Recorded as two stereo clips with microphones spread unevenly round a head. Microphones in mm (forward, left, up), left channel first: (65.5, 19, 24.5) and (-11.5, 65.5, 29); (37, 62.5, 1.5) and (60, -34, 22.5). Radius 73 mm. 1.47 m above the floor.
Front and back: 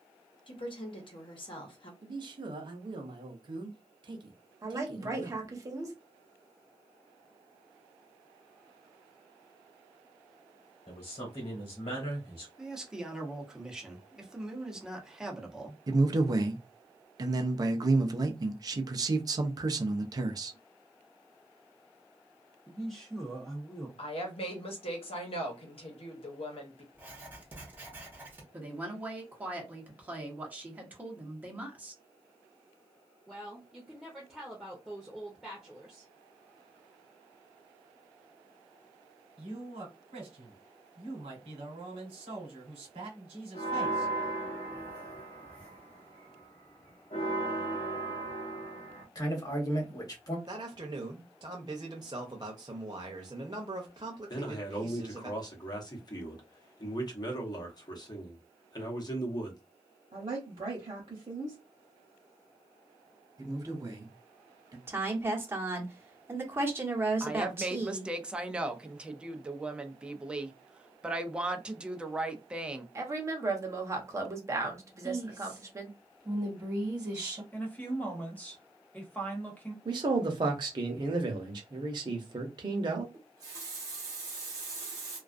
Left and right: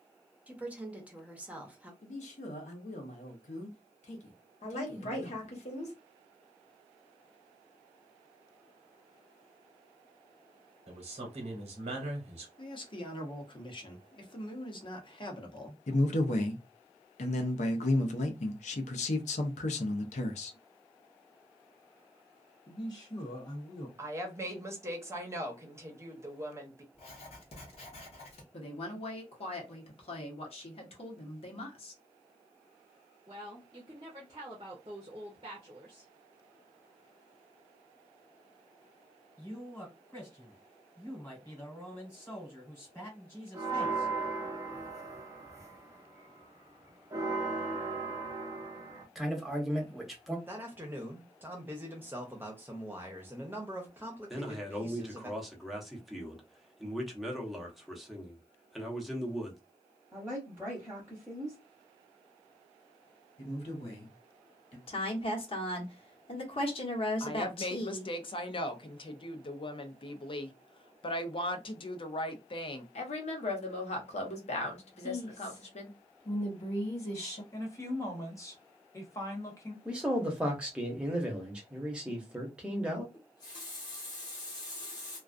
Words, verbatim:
She pretended to herself. How to be sure I will, my old coon. Take it. I Take like it bright, happy things. There was something in his manner. His... I ask the Honorable Commission, if the moon is not habitable... It moved away, and then by a gleam of lightning, she perceived some person on the terrace. To be sure I will. I have made mistakes, I know, continued the woman. Be So they went away quietly to play what she had told them they must. Well, you can never tell about those old bachelors. You are Christian. You might be the Roman soldier who spat in Jesus' face. Kind of argument which formed... That afternoon, Tom busied himself about some wires and a number of complicated pieces. Then I had only to cross a grassy field in which meadowlarks were singing, and I was in the wood. I like bright, happy things. It moved away. Time passed on, and the question arose I about tea. I have made mistakes, I know, continued the woman feebly, but I want to do the right thing. Every member of the Mohawk Club was bound to possess Peace. An accomplishment. When the breeze is sh- In a few moments, a fine-looking... We sold the fox skin in the village and received thirteen dollars.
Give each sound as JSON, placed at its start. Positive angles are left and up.
{"t": 0.5, "sound": "a woman speaking", "azimuth_deg": -5, "distance_m": 1.0}
{"t": 2.0, "sound": "a man speaking", "azimuth_deg": 115, "distance_m": 0.7}
{"t": 4.6, "sound": "a woman speaking", "azimuth_deg": 95, "distance_m": 1.1}
{"t": 10.9, "sound": "a man speaking", "azimuth_deg": -70, "distance_m": 1.0}
{"t": 12.6, "sound": "a man speaking", "azimuth_deg": 65, "distance_m": 0.9}
{"t": 15.9, "sound": "a man speaking", "azimuth_deg": 100, "distance_m": 0.5}
{"t": 22.7, "sound": "a man speaking", "azimuth_deg": 55, "distance_m": 0.8}
{"t": 24.0, "sound": "a woman speaking", "azimuth_deg": -15, "distance_m": 1.0}
{"t": 26.9, "sound": "writing", "azimuth_deg": 85, "distance_m": 1.0}
{"t": 28.5, "sound": "a woman speaking", "azimuth_deg": 80, "distance_m": 0.9}
{"t": 33.3, "sound": "a woman speaking", "azimuth_deg": -125, "distance_m": 0.5}
{"t": 39.4, "sound": "a man speaking", "azimuth_deg": 175, "distance_m": 1.1}
{"t": 43.5, "sound": "a bell", "azimuth_deg": -35, "distance_m": 0.8}
{"t": 49.1, "sound": "a man speaking", "azimuth_deg": 15, "distance_m": 1.3}
{"t": 50.5, "sound": "a man speaking", "azimuth_deg": -150, "distance_m": 0.5}
{"t": 54.3, "sound": "a man speaking", "azimuth_deg": 15, "distance_m": 1.0}
{"t": 60.1, "sound": "a woman speaking", "azimuth_deg": -165, "distance_m": 0.8}
{"t": 63.4, "sound": "a man speaking", "azimuth_deg": 100, "distance_m": 1.2}
{"t": 64.9, "sound": "a woman speaking", "azimuth_deg": 85, "distance_m": 1.0}
{"t": 67.2, "sound": "a woman speaking", "azimuth_deg": 70, "distance_m": 0.6}
{"t": 73.0, "sound": "a woman speaking", "azimuth_deg": 90, "distance_m": 0.9}
{"t": 75.0, "sound": "a woman speaking", "azimuth_deg": 85, "distance_m": 1.3}
{"t": 77.5, "sound": "a woman speaking", "azimuth_deg": 40, "distance_m": 1.1}
{"t": 79.8, "sound": "a man speaking", "azimuth_deg": -165, "distance_m": 0.6}
{"t": 83.1, "sound": "a running tap", "azimuth_deg": 155, "distance_m": 0.7}